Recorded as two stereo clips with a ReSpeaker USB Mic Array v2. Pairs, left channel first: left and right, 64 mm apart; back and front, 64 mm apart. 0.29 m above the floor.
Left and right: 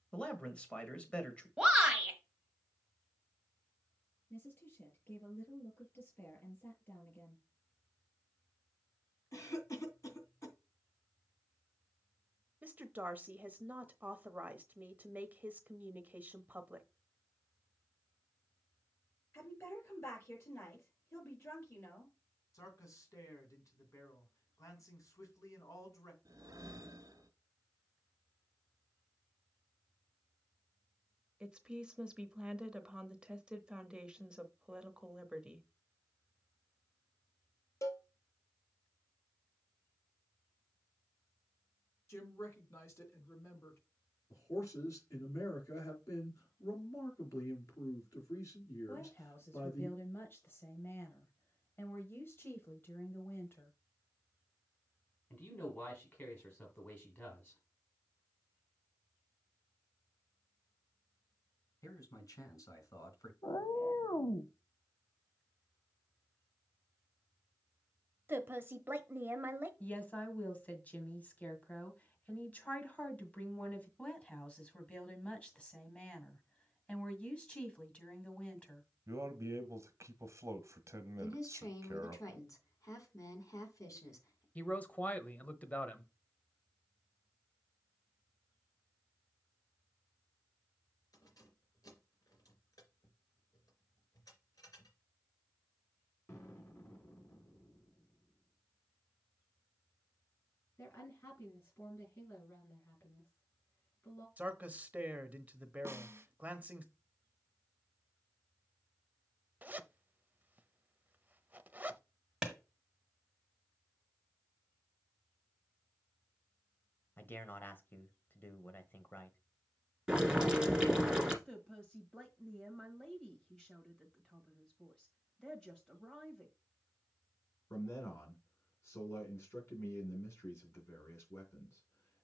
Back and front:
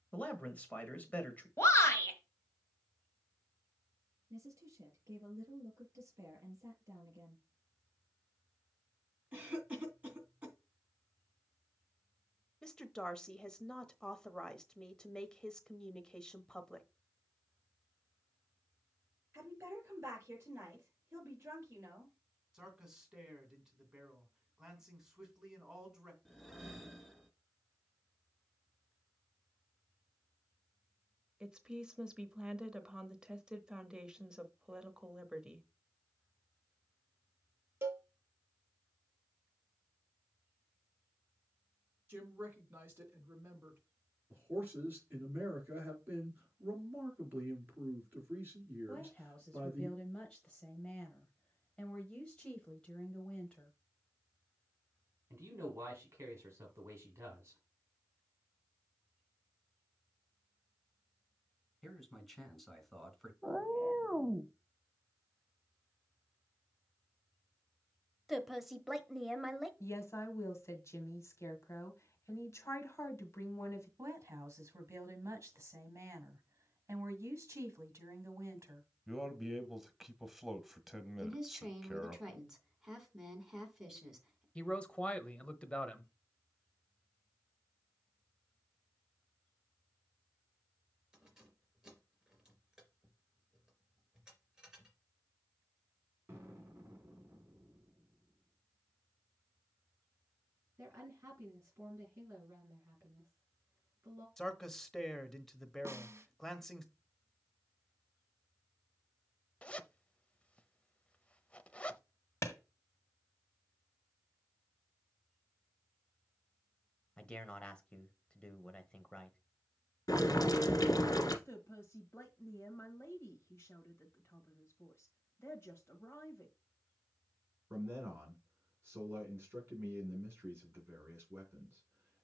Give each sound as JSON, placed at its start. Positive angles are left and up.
{"t": 0.1, "sound": "a man speaking", "azimuth_deg": 140, "distance_m": 1.7}
{"t": 1.6, "sound": "a shout", "azimuth_deg": -165, "distance_m": 1.5}
{"t": 4.3, "sound": "a woman speaking", "azimuth_deg": 35, "distance_m": 5.0}
{"t": 9.3, "sound": "a cough", "azimuth_deg": 60, "distance_m": 3.0}
{"t": 12.6, "sound": "a woman speaking", "azimuth_deg": -115, "distance_m": 1.0}
{"t": 19.3, "sound": "a woman speaking", "azimuth_deg": 50, "distance_m": 4.5}
{"t": 22.5, "sound": "a man speaking", "azimuth_deg": 75, "distance_m": 3.0}
{"t": 26.2, "sound": "a whoosh", "azimuth_deg": -95, "distance_m": 1.3}
{"t": 31.4, "sound": "a woman speaking", "azimuth_deg": -45, "distance_m": 0.9}
{"t": 37.8, "sound": "a cowbell", "azimuth_deg": 55, "distance_m": 1.6}
{"t": 42.1, "sound": "a woman speaking", "azimuth_deg": 50, "distance_m": 3.5}
{"t": 44.3, "sound": "a man speaking", "azimuth_deg": 60, "distance_m": 4.0}
{"t": 48.9, "sound": "a woman speaking", "azimuth_deg": 115, "distance_m": 1.3}
{"t": 55.3, "sound": "a man speaking", "azimuth_deg": 35, "distance_m": 2.0}
{"t": 61.8, "sound": "a man speaking", "azimuth_deg": 90, "distance_m": 2.5}
{"t": 63.4, "sound": "a cat meowing", "azimuth_deg": 85, "distance_m": 0.5}
{"t": 68.3, "sound": "a woman speaking", "azimuth_deg": -85, "distance_m": 1.0}
{"t": 69.8, "sound": "a woman speaking", "azimuth_deg": 150, "distance_m": 1.9}
{"t": 74.0, "sound": "a woman speaking", "azimuth_deg": 25, "distance_m": 2.0}
{"t": 79.1, "sound": "a man speaking", "azimuth_deg": -85, "distance_m": 1.3}
{"t": 81.2, "sound": "a woman speaking", "azimuth_deg": 80, "distance_m": 2.5}
{"t": 84.5, "sound": "a man speaking", "azimuth_deg": 125, "distance_m": 1.0}
{"t": 91.1, "sound": "keys jangling", "azimuth_deg": 75, "distance_m": 3.0}
{"t": 96.3, "sound": "an explosion", "azimuth_deg": 50, "distance_m": 3.0}
{"t": 100.8, "sound": "a woman speaking", "azimuth_deg": 40, "distance_m": 4.0}
{"t": 104.4, "sound": "a man speaking", "azimuth_deg": -105, "distance_m": 1.0}
{"t": 105.8, "sound": "a snare drum", "azimuth_deg": -45, "distance_m": 0.7}
{"t": 109.6, "sound": "a zipper", "azimuth_deg": -125, "distance_m": 0.6}
{"t": 112.4, "sound": "a clap", "azimuth_deg": -160, "distance_m": 1.7}
{"t": 117.2, "sound": "a man speaking", "azimuth_deg": 115, "distance_m": 1.0}
{"t": 120.1, "sound": "boiling", "azimuth_deg": -165, "distance_m": 1.5}
{"t": 121.5, "sound": "a woman speaking", "azimuth_deg": 165, "distance_m": 1.7}
{"t": 127.7, "sound": "a man speaking", "azimuth_deg": 50, "distance_m": 3.0}